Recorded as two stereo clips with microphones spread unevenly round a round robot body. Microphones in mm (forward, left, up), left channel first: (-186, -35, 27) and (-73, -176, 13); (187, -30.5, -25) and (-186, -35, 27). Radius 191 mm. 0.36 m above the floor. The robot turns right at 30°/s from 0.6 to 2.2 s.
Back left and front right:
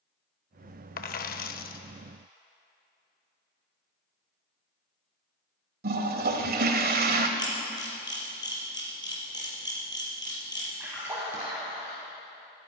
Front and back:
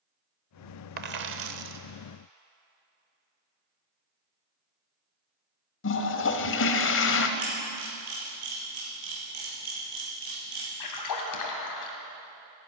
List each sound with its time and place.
1.0 s a dropped coin: 115° left, 0.6 m; by 1.8 s 140° left, 0.6 m
5.8 s a toilet flushing: 45° right, 0.9 m
7.4 s a camera shutter: 165° right, 5.5 m
10.8 s a splash: 30° left, 1.7 m